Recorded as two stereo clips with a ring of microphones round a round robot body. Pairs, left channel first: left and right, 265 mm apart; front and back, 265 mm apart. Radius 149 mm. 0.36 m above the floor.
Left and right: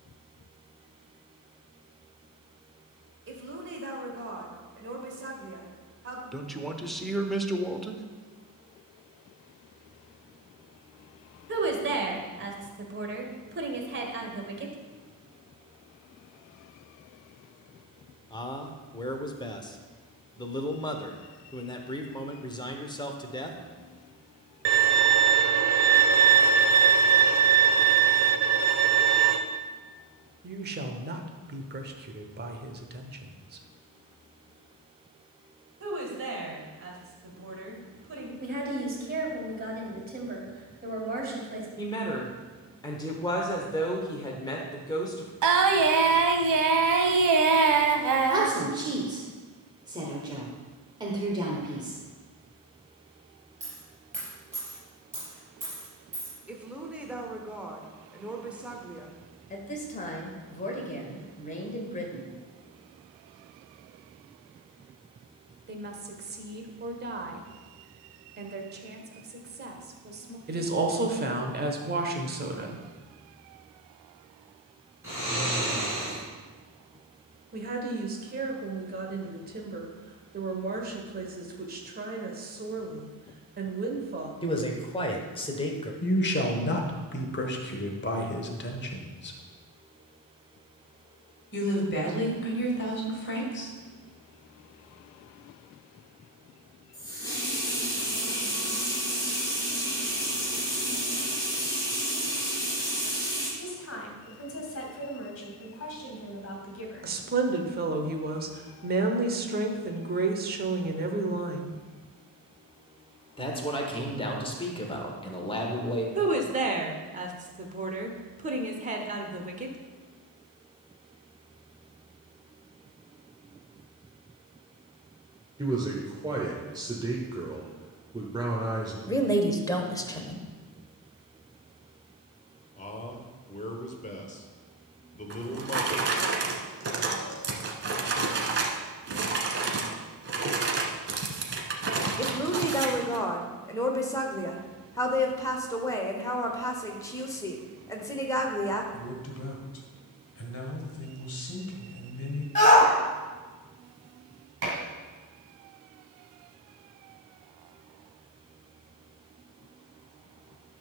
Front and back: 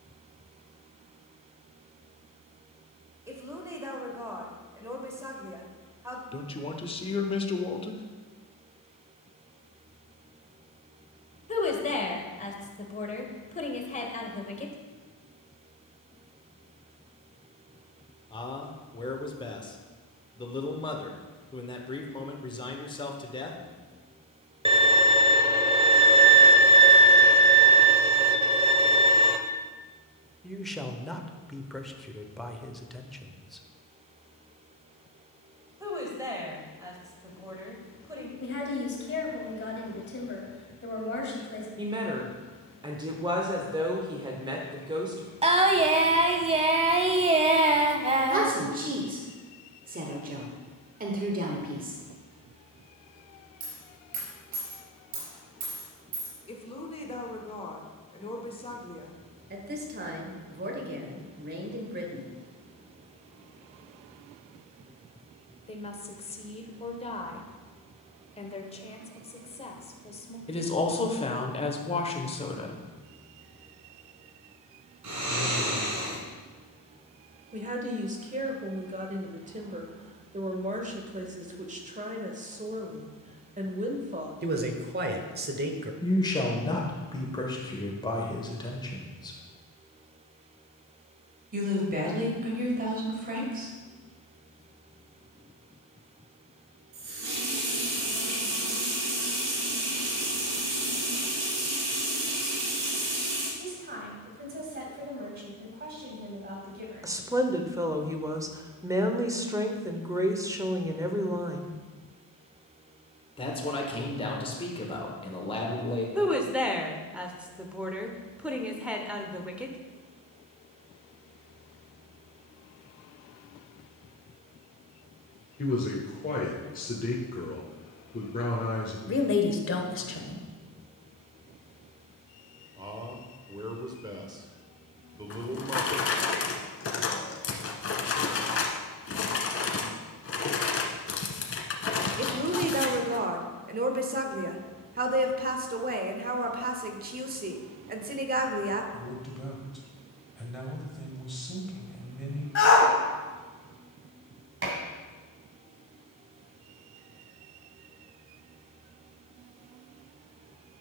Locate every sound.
3.3 s a woman speaking: 105° right, 1.9 m
6.3 s a man speaking: straight ahead, 0.8 m
11.5 s a woman speaking: 55° right, 1.6 m
18.3 s a man speaking: 40° left, 1.0 m
24.6 s a violin: 115° right, 0.8 m
30.4 s a man speaking: 90° right, 1.0 m
35.8 s a woman speaking: 105° right, 2 m
38.4 s a woman speaking: 40° right, 2.5 m
41.8 s a woman speaking: 140° left, 1.0 m
45.4 s singing: 115° right, 1.0 m
48.3 s a woman speaking: 155° right, 1.2 m
53.6 s a dropped coin: 170° right, 4 m
56.5 s a woman speaking: 10° right, 1.2 m
59.5 s a woman speaking: 140° left, 1.6 m
65.7 s a woman speaking: 60° right, 1.4 m
70.5 s a woman speaking: 55° right, 1.3 m
75.0 s snoring: 170° right, 4 m
77.5 s a woman speaking: 130° right, 1.5 m
84.4 s a man speaking: 150° left, 1.1 m
86.0 s a man speaking: 70° left, 1.1 m
91.5 s a woman speaking: 125° left, 2 m
96.9 s a running tap: 170° left, 3.5 m
103.6 s a woman speaking: 125° left, 2.5 m
107.0 s a woman speaking: 110° right, 1.0 m
113.4 s a man speaking: 45° left, 1.5 m
116.2 s a woman speaking: 100° right, 1.1 m
125.6 s a man speaking: 25° right, 1.3 m
129.1 s a woman speaking: 15° left, 1.2 m
132.8 s a man speaking: 120° left, 1.1 m
135.3 s a drawer: 40° right, 1.3 m
142.2 s a woman speaking: 160° left, 1.0 m
148.9 s a man speaking: 90° left, 1.9 m
152.6 s a shout: 30° left, 2.5 m
154.6 s dishes clattering: 140° right, 2.5 m